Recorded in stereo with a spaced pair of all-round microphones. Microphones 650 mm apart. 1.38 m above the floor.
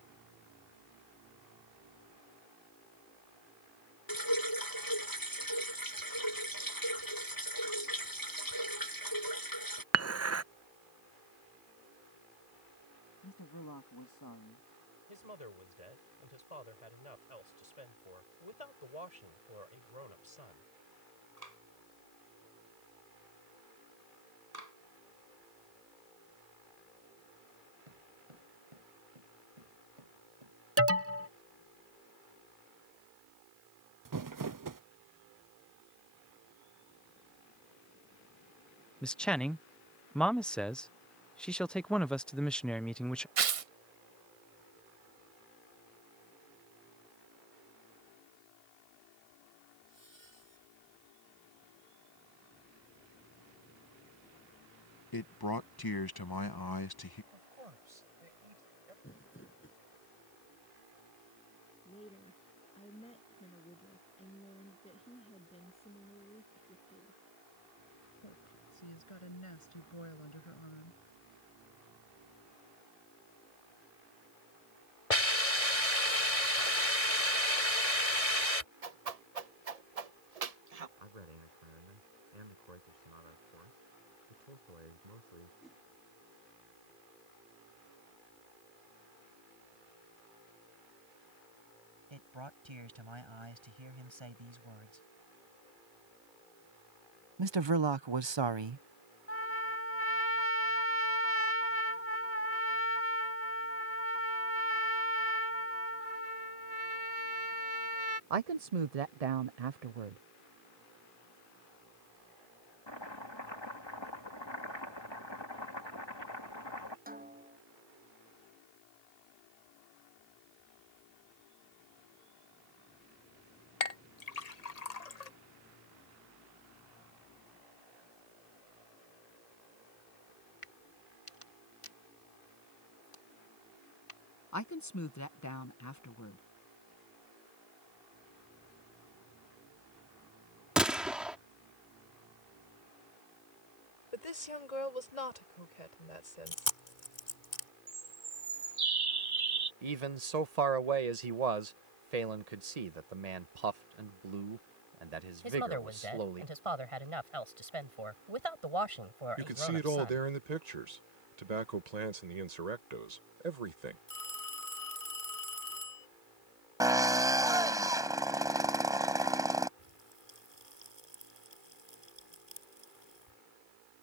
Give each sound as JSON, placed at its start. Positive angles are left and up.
{"t": 4.1, "sound": "dripping", "side_deg": 30}
{"t": 9.9, "sound": "dishes clattering", "side_deg": -25}
{"t": 13.2, "sound": "a man speaking", "side_deg": 35}
{"t": 15.1, "sound": "a woman speaking", "side_deg": 65}
{"t": 21.4, "sound": "a clap", "side_deg": -70}
{"t": 27.9, "sound": "footsteps", "side_deg": -50}
{"t": 30.8, "sound": "an alarm", "side_deg": -20}
{"t": 34.0, "sound": "crumpling", "side_deg": -35}
{"t": 39.0, "sound": "a man speaking", "side_deg": 0}
{"t": 43.4, "sound": "tearing paper", "side_deg": -60}
{"t": 49.8, "sound": "a squeak", "side_deg": 45}
{"t": 55.1, "sound": "a man speaking", "side_deg": 35}
{"t": 57.3, "sound": "a man speaking", "side_deg": -60}
{"t": 59.0, "sound": "crumpling", "side_deg": 20}
{"t": 61.9, "sound": "a woman speaking", "side_deg": 10}
{"t": 68.2, "sound": "a woman speaking", "side_deg": 50}
{"t": 75.1, "sound": "a hiss", "side_deg": 60}
{"t": 78.8, "sound": "a whoosh", "side_deg": -65}
{"t": 81.0, "sound": "a man speaking", "side_deg": -85}
{"t": 85.6, "sound": "a whoosh", "side_deg": 0}
{"t": 92.1, "sound": "a man speaking", "side_deg": -45}
{"t": 97.4, "sound": "a man speaking", "side_deg": -45}
{"t": 99.3, "sound": "a trumpet", "side_deg": 20}
{"t": 106.0, "sound": "a trumpet", "side_deg": -35}
{"t": 108.3, "sound": "a woman speaking", "side_deg": -65}
{"t": 112.9, "sound": "chopping", "side_deg": 40}
{"t": 117.1, "sound": "a snare drum", "side_deg": -15}
{"t": 123.8, "sound": "a clink", "side_deg": 75}
{"t": 130.6, "sound": "a crack", "side_deg": 50}
{"t": 134.5, "sound": "a woman speaking", "side_deg": 25}
{"t": 140.8, "sound": "a gunshot", "side_deg": 0}
{"t": 144.1, "sound": "a woman speaking", "side_deg": 70}
{"t": 146.5, "sound": "chewing", "side_deg": 80}
{"t": 147.9, "sound": "a bird", "side_deg": -40}
{"t": 149.8, "sound": "a man speaking", "side_deg": -70}
{"t": 155.4, "sound": "a woman speaking", "side_deg": -50}
{"t": 159.4, "sound": "a man speaking", "side_deg": -85}
{"t": 164.1, "sound": "a phone ringing", "side_deg": 30}
{"t": 166.8, "sound": "a drill", "side_deg": -5}
{"t": 169.8, "sound": "a pop", "side_deg": -75}